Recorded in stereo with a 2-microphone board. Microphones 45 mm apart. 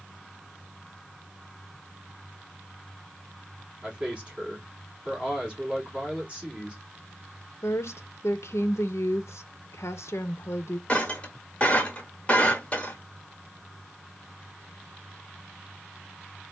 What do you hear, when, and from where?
3.8 s a man speaking: 20° right (ahead or behind), 2.5 m
7.6 s a woman speaking: 75° left (ahead or behind), 0.7 m
10.9 s breaking glass: 25° left (ahead or behind), 1.2 m